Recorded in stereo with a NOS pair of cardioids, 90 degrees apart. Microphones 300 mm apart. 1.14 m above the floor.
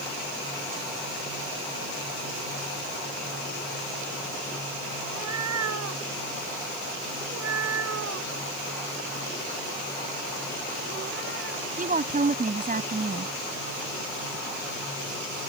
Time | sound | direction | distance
5.0 | a cat meowing | 60° right | ?
11.8 | a woman speaking | 30° right | ?